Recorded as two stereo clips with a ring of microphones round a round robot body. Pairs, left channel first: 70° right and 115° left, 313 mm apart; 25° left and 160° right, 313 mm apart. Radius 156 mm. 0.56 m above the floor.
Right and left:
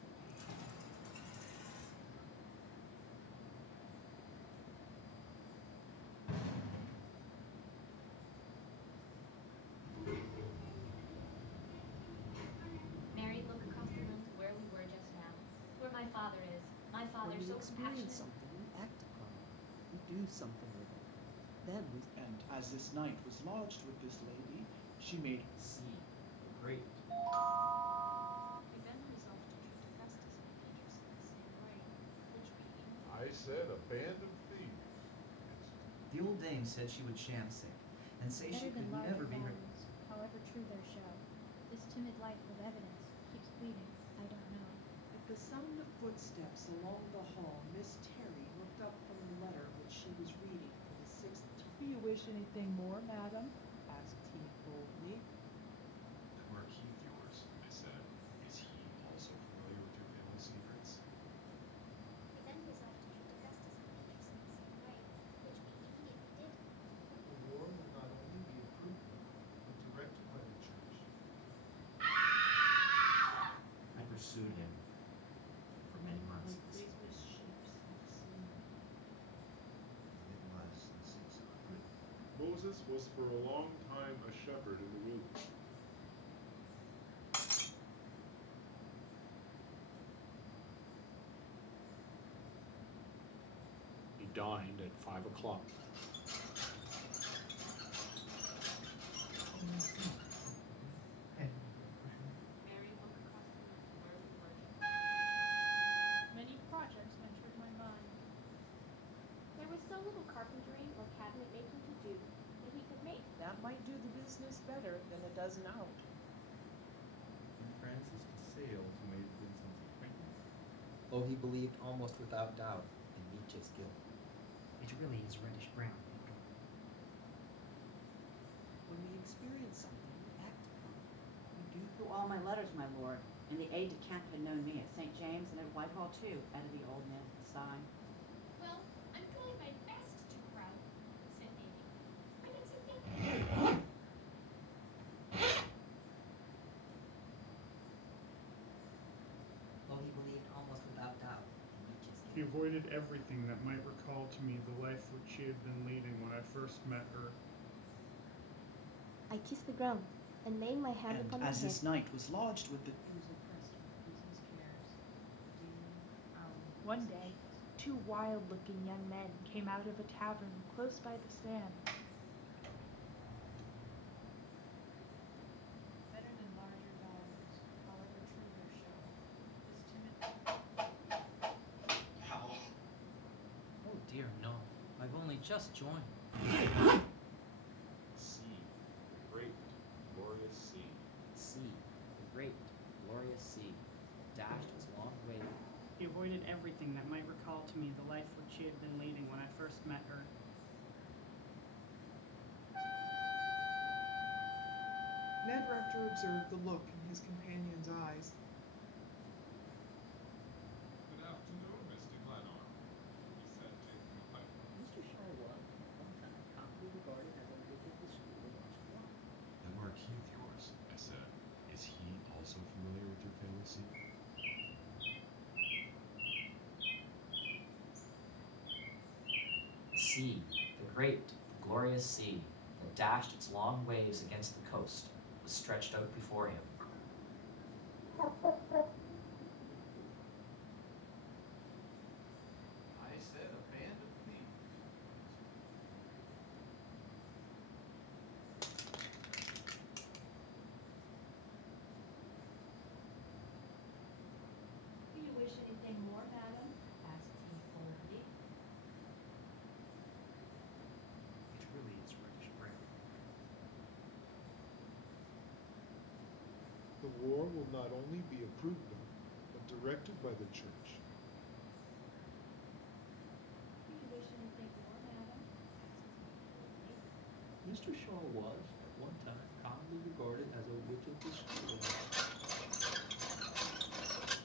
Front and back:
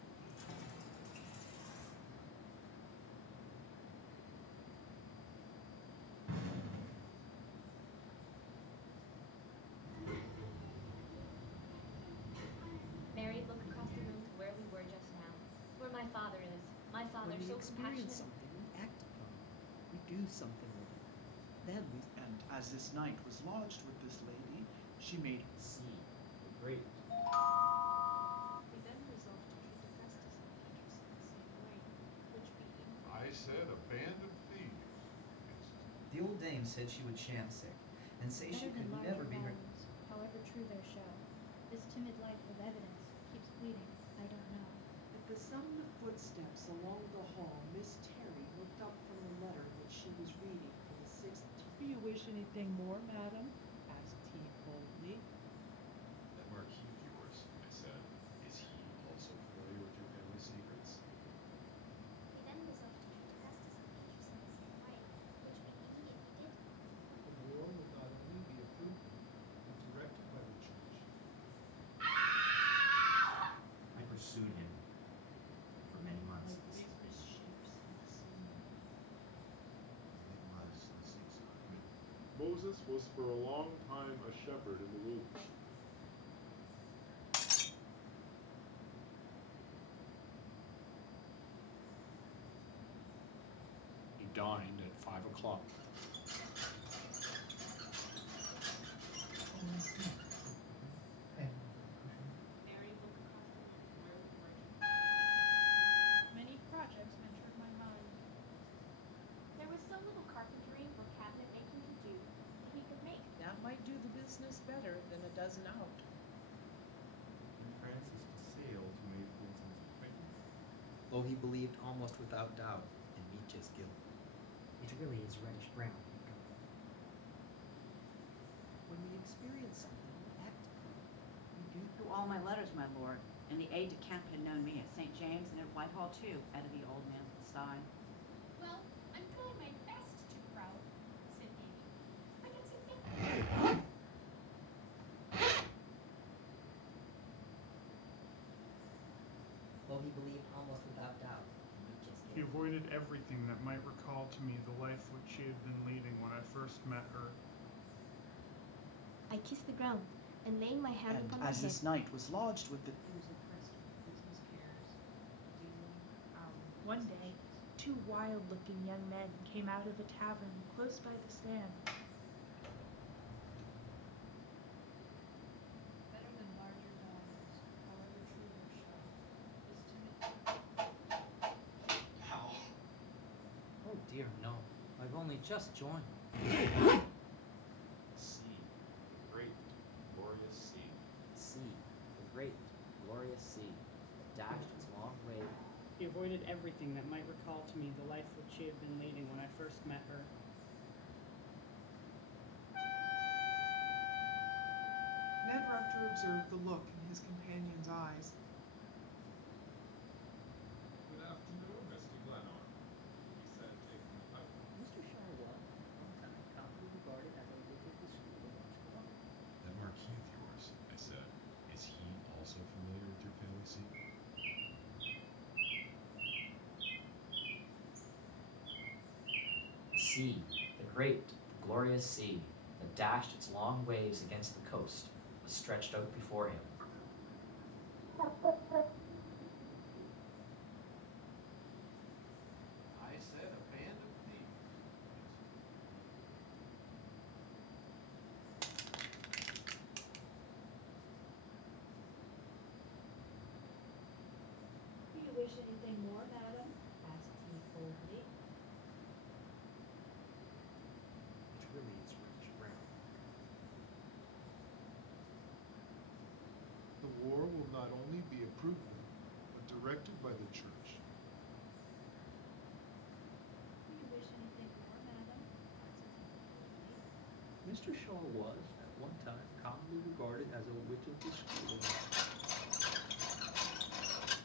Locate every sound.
0.2 s keys jangling: 20° right, 1.2 m; by 2.2 s 60° right, 1.8 m
6.3 s an explosion: 105° right, 2.5 m
9.8 s a child speaking: 115° right, 4.5 m
13.1 s a woman speaking: 70° right, 2.5 m
17.2 s a man speaking: 45° left, 0.7 m
22.2 s a woman speaking: straight behind, 1.0 m
25.5 s a man speaking: 90° right, 1.9 m
27.1 s a chime: 40° left, 0.5 m
28.7 s a woman speaking: 45° right, 1.9 m
33.0 s a man speaking: 10° left, 1.7 m
36.1 s a man speaking: 150° left, 1.6 m
38.5 s a woman speaking: 15° right, 0.7 m
45.1 s a woman speaking: 110° right, 1.4 m
51.8 s a woman speaking: 130° right, 0.8 m
56.4 s a man speaking: 65° right, 3 m
62.3 s a woman speaking: 130° right, 2 m
67.2 s a man speaking: 90° right, 4 m
72.0 s a scream: 160° left, 1.6 m
74.0 s a man speaking: 110° right, 3.5 m
76.4 s a woman speaking: 5° left, 1.2 m
80.1 s a man speaking: 165° left, 2.5 m
82.3 s a man speaking: 140° left, 1.2 m
85.3 s a snare drum: 70° right, 0.7 m
87.3 s breaking glass: 15° left, 0.8 m
94.2 s a man speaking: 25° left, 1.1 m
95.7 s cutlery clinking: 115° right, 4 m
99.5 s a man speaking: 75° right, 3 m
102.6 s a woman speaking: 105° right, 4 m
104.8 s a flute: 20° right, 1.6 m
106.3 s a woman speaking: 165° left, 1.2 m
109.6 s a woman speaking: 150° right, 1.0 m
113.4 s a woman speaking: 40° left, 0.8 m
117.6 s a man speaking: 125° right, 1.9 m
121.1 s a man speaking: 45° left, 1.2 m
124.8 s a man speaking: 55° right, 1.2 m
128.9 s a man speaking: 25° right, 1.1 m
132.0 s a woman speaking: 40° left, 1.0 m
138.6 s a woman speaking: 130° right, 3.5 m
143.0 s a zipper: 175° right, 1.1 m
149.9 s a man speaking: 90° right, 2 m
152.3 s a man speaking: 55° left, 1.4 m
159.3 s a woman speaking: 170° right, 0.8 m
161.1 s a woman speaking: 45° right, 1.2 m
163.0 s a woman speaking: 120° right, 3 m
166.8 s a woman speaking: 150° right, 1.0 m
171.9 s a sliding door: 115° left, 1.0 m
176.1 s a woman speaking: 145° right, 2.5 m
180.2 s a whoosh: 150° right, 2.5 m
183.8 s a man speaking: 55° right, 1.1 m
186.3 s a zipper: 75° left, 0.8 m
188.1 s a man speaking: straight behind, 2.5 m
191.3 s a man speaking: 50° right, 0.7 m
194.5 s footsteps: 105° right, 2.0 m; by 195.9 s 150° right, 1.5 m
196.0 s a man speaking: 90° left, 0.9 m
202.7 s a trumpet: 40° left, 0.9 m
205.4 s a woman speaking: 125° right, 1.2 m
211.1 s a man speaking: 60° right, 3.5 m
214.8 s a man speaking: 165° left, 0.8 m
219.6 s a man speaking: 145° left, 1.4 m
223.9 s a bird: 130° right, 3 m
229.9 s a man speaking: 70° right, 3.5 m
236.8 s a bird: 115° right, 0.6 m
242.9 s a man speaking: 125° right, 3 m
248.6 s crushing: 145° right, 0.8 m
255.1 s a woman speaking: 70° right, 2.5 m
261.5 s a man speaking: 55° right, 1.6 m
267.0 s a man speaking: 135° right, 1.1 m
273.9 s a woman speaking: 10° right, 1.4 m
277.6 s a man speaking: 165° left, 1.4 m
281.2 s cutlery clinking: 20° left, 1.2 m